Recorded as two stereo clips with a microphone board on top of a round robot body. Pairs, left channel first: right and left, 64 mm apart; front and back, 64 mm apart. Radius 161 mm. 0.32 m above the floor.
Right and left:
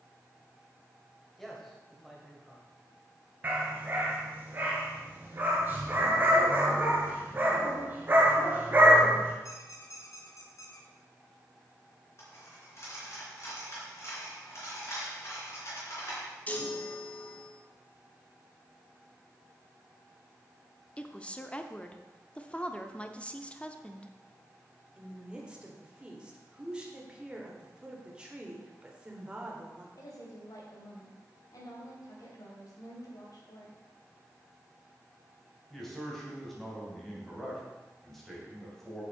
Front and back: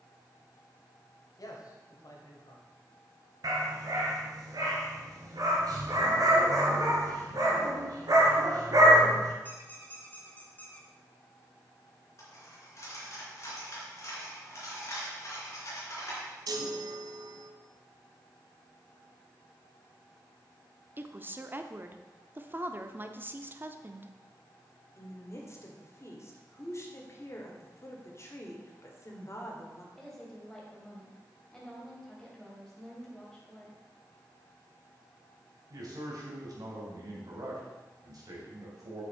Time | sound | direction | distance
1.4 | a man speaking | 5° right | 2 m
3.4 | a dog barking | 155° left | 1.6 m
9.4 | a squeak | 60° right | 1.7 m
12.2 | a dropped coin | 40° right | 3.5 m
16.5 | a chime | 155° right | 0.6 m
21.0 | a woman speaking | 150° right | 1.0 m
25.0 | a woman speaking | 20° left | 1.9 m
29.9 | a woman speaking | 80° right | 3 m
35.7 | a man speaking | 175° right | 3 m